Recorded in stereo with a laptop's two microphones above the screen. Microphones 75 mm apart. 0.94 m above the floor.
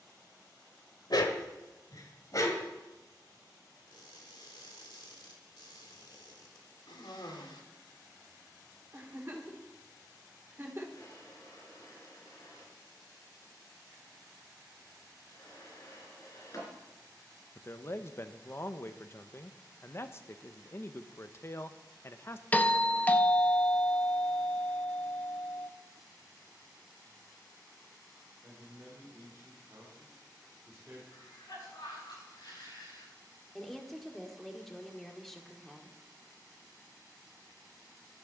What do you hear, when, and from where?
1.1 s a dog barking: 65° left (ahead or behind), 1.4 m; by 2.7 s 45° left (ahead or behind), 2 m
3.9 s crushing: 80° left, 2.5 m
6.9 s a cough: 80° left, 2.5 m
8.9 s a giggle: 30° right (ahead or behind), 3 m
11.0 s a drawer: 45° left (ahead or behind), 3.5 m
17.6 s a man speaking: 35° left (ahead or behind), 0.8 m
22.5 s a doorbell: 20° left (ahead or behind), 0.8 m
28.4 s a man speaking: 40° right (ahead or behind), 3.5 m
31.1 s a cough: 65° left (ahead or behind), 8.5 m
33.5 s a woman speaking: 5° left (ahead or behind), 2 m